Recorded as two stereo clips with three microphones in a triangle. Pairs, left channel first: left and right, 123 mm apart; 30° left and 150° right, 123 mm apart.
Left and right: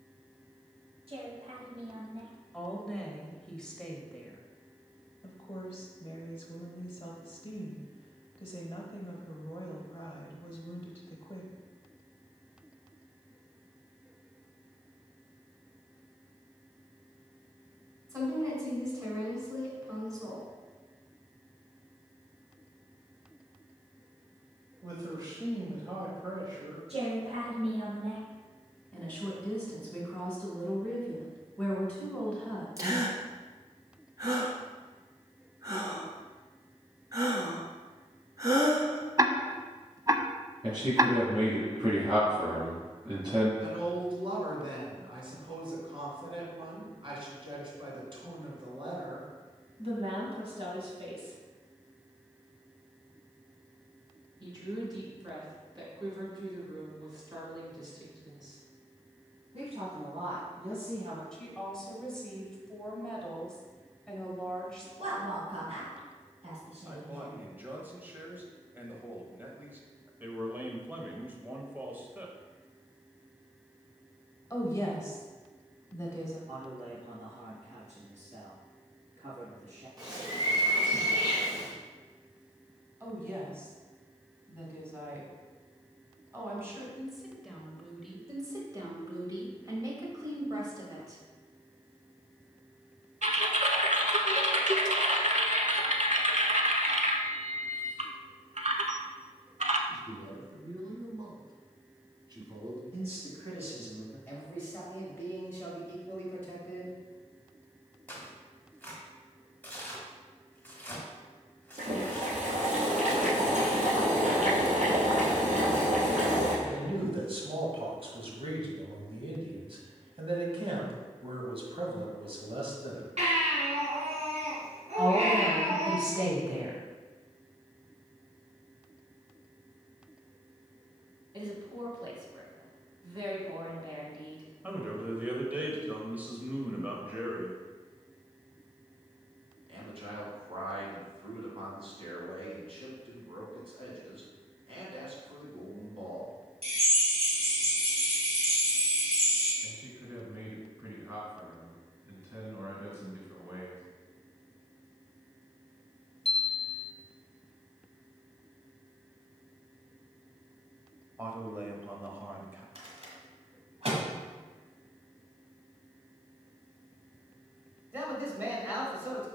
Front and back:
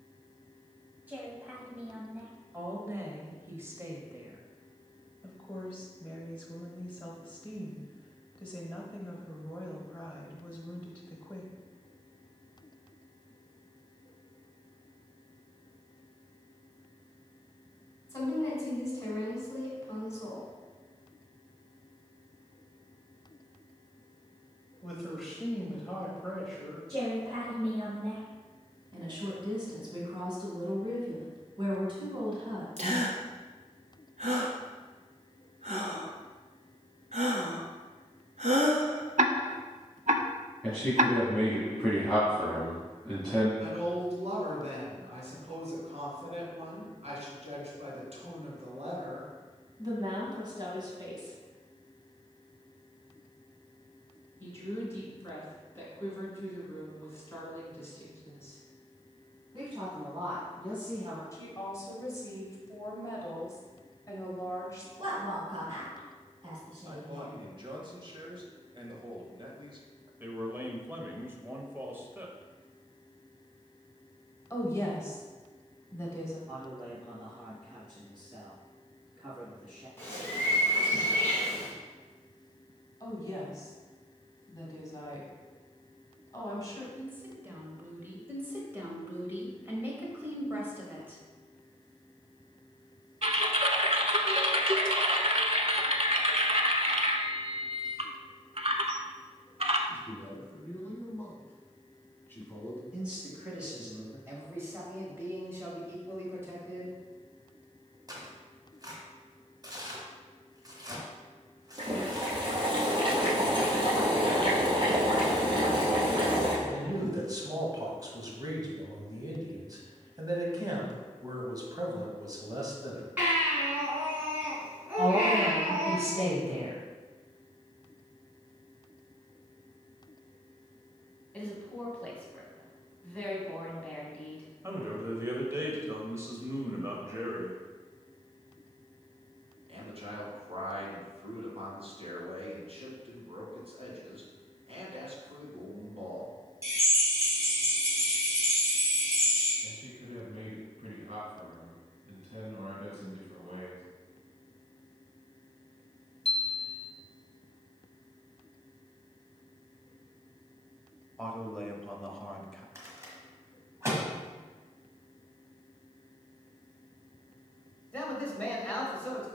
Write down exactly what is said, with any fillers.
Jerry patted me on the neck. All day he stayed there. Of course, Mary's womanly self-esteem, to say nothing of her royal pride, was wounded to the quick. Something that seizes tyrannously upon the soul. With her steam at high pressure, Jerry patted me on the neck. In a short distance, we crossed a little rivulet, where were two old huts. And she could have made it pretty hot for him. Intent. An old lover, then. I suppose a confident one. I should judge by the tone of the letter. The man pressed out his face. He drew a deep breath that quivered through the room with startling distinctness. We've taught them a lot. You'll see how much. She also received four medals and a large... What won't come out? Asked the shade. I bought in Johnson shares and the whole Netley's. They were Lane Fleming's one false step. Oh, yes. That is a bottle lay upon the hard couch in the cell, covered with a shadow. Oh, yes. That is, I... Oh, I'm sure. Then sit down, Bluty. Then sit down, Bluty, and make a clean breast of it. She followed instant criticism of every sapient being shall be equally protected. Smallpox was raging among the Indians, and that a camp where it was prevalent was less than. All day he stayed there. It is a poor place, Bertha. Very poor and bare indeed. I went over there the other day to tell Missus Moon about Jerry. And the child cried and threw it upon the stairway and chipped and broke its edges and asked for the golden ball. She could have made it pretty hot for him in ten or a dozen different ways. Otto lay upon the hard couch. Down with this man, Alf, is sort of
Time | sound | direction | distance
1.1 | a woman speaking | 75° right | 1.4 m
2.5 | a woman speaking | 170° left | 1.1 m
5.2 | a woman speaking | 85° left | 1.2 m
18.1 | a woman speaking | 35° right | 2.5 m
24.8 | a man speaking | 60° right | 1.1 m
26.9 | a woman speaking | 100° right | 2.5 m
28.9 | a woman speaking | straight behind | 1.7 m
32.8 | a gasp | 150° right | 1.5 m
39.2 | ticking | 150° right | 0.5 m
40.6 | a man speaking | 55° right | 2.5 m
43.6 | a woman speaking | 130° right | 2.5 m
49.8 | a woman speaking | 105° right | 2.5 m
54.4 | a woman speaking | 40° right | 2.5 m
59.5 | a woman speaking | 105° right | 2 m
61.3 | a woman speaking | 10° left | 1.6 m
65.0 | a woman speaking | 100° right | 2 m
66.8 | a man speaking | 155° right | 1.3 m
70.2 | a man speaking | 125° right | 0.9 m
74.5 | a woman speaking | 65° left | 1.4 m
76.5 | a man speaking | 75° right | 3 m
80.0 | a bird | 40° right | 3 m
83.0 | a woman speaking | 25° right | 2 m
87.0 | a woman speaking | 175° right | 1.2 m
88.3 | a woman speaking | 95° right | 1.7 m
93.2 | typing on a keyboard | 115° right | 0.7 m
99.9 | a man speaking | 45° right | 1.7 m
102.9 | a man speaking | 70° right | 3 m
104.3 | a man speaking | 150° left | 1.4 m
108.1 | tearing paper | 160° left | 1.6 m
111.8 | boiling | 100° right | 2.5 m
116.7 | a man speaking | 100° right | 1.6 m
123.2 | a baby crying | 75° right | 2.5 m
125.0 | a woman speaking | 145° right | 3 m
131.3 | a woman speaking | 50° right | 2 m
134.6 | a man speaking | 145° right | 1.1 m
139.7 | a man speaking | 125° right | 2.5 m
146.6 | a drill | 90° right | 2.5 m
149.6 | a man speaking | 155° right | 3 m
156.2 | a chime | 60° left | 0.5 m
161.2 | a man speaking | 50° right | 0.9 m
162.8 | a rattle | 85° right | 1.4 m
167.9 | a man speaking | 35° right | 1.7 m